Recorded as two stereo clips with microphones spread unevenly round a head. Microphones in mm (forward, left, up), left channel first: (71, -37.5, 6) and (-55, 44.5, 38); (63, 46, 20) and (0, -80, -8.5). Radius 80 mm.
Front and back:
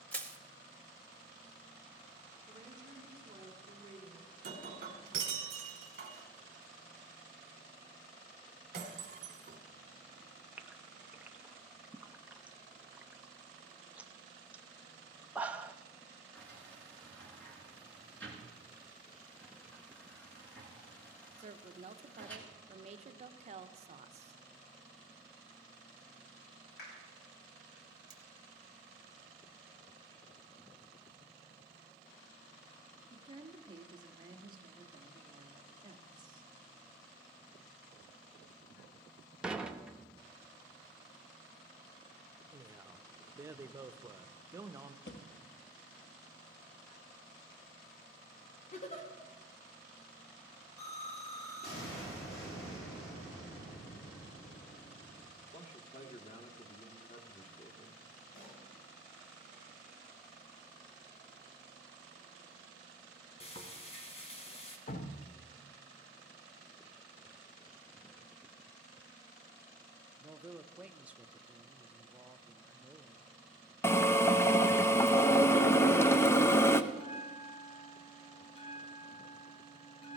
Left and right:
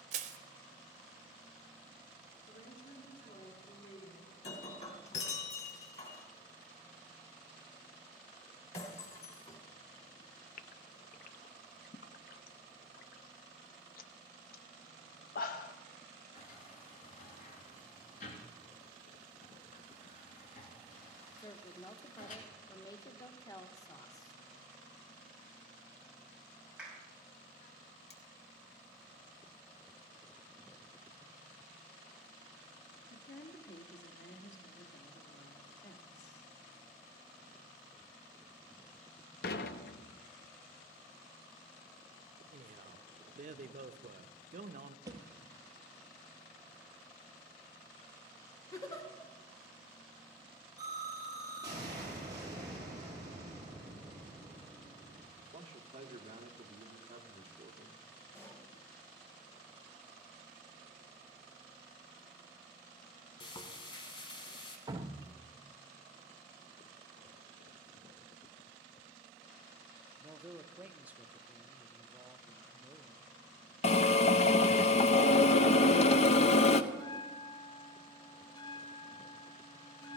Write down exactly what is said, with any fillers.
Served with melted butter or Major Bartel sauce. Turn the pages and then his better bag of oil fence. Anyhow, there they both were, going on. Such a pleasure down at the beginning carpenter's building. No, their acquaintance with the thing was involved in promoting.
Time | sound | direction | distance
0.1 | crushing | 110° right | 1.1 m
2.5 | a woman speaking | 95° left | 4 m
4.4 | breaking glass | 115° left | 1.8 m
10.6 | a gasp | 60° left | 0.6 m
16.4 | a sliding door | 50° left | 2.5 m
21.4 | a woman speaking | 130° left | 0.7 m
26.8 | a clap | 35° right | 5.5 m
28.1 | cutlery clinking | 80° left | 1.2 m
33.1 | a woman speaking | 85° left | 1.3 m
39.4 | dishes clattering | 60° left | 0.7 m
42.5 | a man speaking | 135° right | 0.5 m
45.1 | a thud | 50° right | 1.7 m
48.7 | a giggle | 5° right | 1.8 m
50.8 | an explosion | 55° right | 8.5 m
55.4 | a man speaking | 75° right | 1.6 m
58.3 | a pop | 10° right | 5 m
63.4 | frying | 20° left | 1.9 m
64.9 | dripping | 60° right | 0.8 m
70.2 | a man speaking | 120° right | 0.6 m
73.8 | a drill | 25° left | 0.6 m
76.9 | a bell | straight ahead | 0.9 m